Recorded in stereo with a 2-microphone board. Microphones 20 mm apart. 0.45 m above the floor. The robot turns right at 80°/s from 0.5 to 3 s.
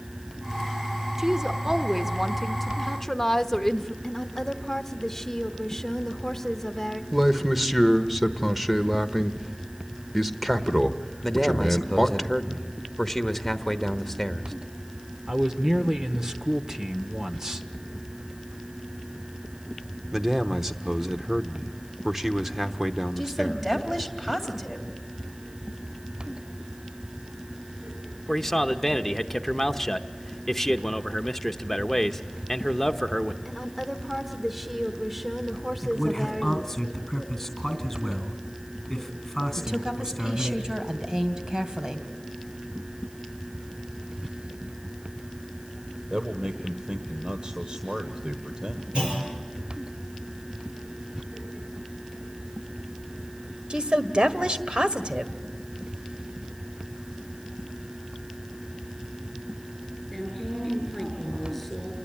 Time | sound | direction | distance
1.2 | a woman speaking | 25° right (ahead or behind) | 0.9 m
4.0 | a woman speaking | 20° left (ahead or behind) | 1.1 m
7.1 | a man speaking | 5° right (ahead or behind) | 1.1 m
11.2 | a man speaking | 10° left (ahead or behind) | 1.1 m
15.3 | a man speaking | 30° right (ahead or behind) | 1.1 m
20.1 | a man speaking | 20° right (ahead or behind) | 0.9 m
23.2 | a woman speaking | 10° right (ahead or behind) | 3 m
28.3 | a man speaking | 10° left (ahead or behind) | 0.8 m
33.5 | a woman speaking | 10° right (ahead or behind) | 1.1 m
35.8 | a man speaking | 15° left (ahead or behind) | 3 m
39.6 | a woman speaking | 40° right (ahead or behind) | 2.5 m
46.1 | a man speaking | 55° right (ahead or behind) | 1.2 m
48.9 | a clunk | 60° right (ahead or behind) | 5 m
53.7 | a woman speaking | 60° right (ahead or behind) | 1.5 m
60.1 | a woman speaking | 5° left (ahead or behind) | 8.5 m